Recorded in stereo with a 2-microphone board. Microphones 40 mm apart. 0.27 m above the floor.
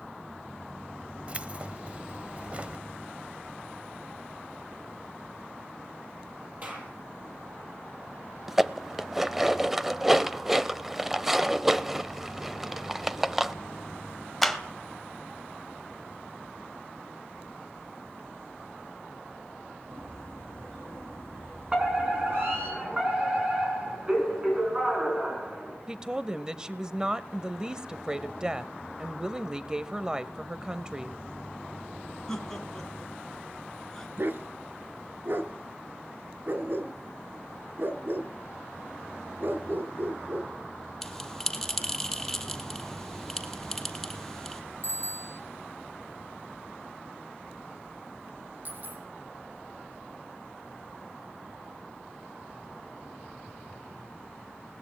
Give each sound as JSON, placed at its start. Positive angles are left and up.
{"t": 1.3, "sound": "keys jangling", "side_deg": -30, "distance_m": 0.7}
{"t": 6.6, "sound": "a clap", "side_deg": -35, "distance_m": 8.0}
{"t": 8.5, "sound": "dishes clattering", "side_deg": -5, "distance_m": 0.6}
{"t": 14.4, "sound": "a clap", "side_deg": 5, "distance_m": 1.4}
{"t": 19.9, "sound": "a bird", "side_deg": -65, "distance_m": 9.0}
{"t": 21.7, "sound": "a fire alarm", "side_deg": -20, "distance_m": 4.5}
{"t": 25.9, "sound": "a woman speaking", "side_deg": -15, "distance_m": 0.9}
{"t": 32.3, "sound": "laughter", "side_deg": 10, "distance_m": 4.0}
{"t": 34.2, "sound": "a dog barking", "side_deg": -55, "distance_m": 1.6}
{"t": 41.0, "sound": "a bell", "side_deg": 5, "distance_m": 2.5}
{"t": 44.8, "sound": "a bicycle bell", "side_deg": 60, "distance_m": 2.0}
{"t": 48.6, "sound": "a dropped coin", "side_deg": -45, "distance_m": 4.5}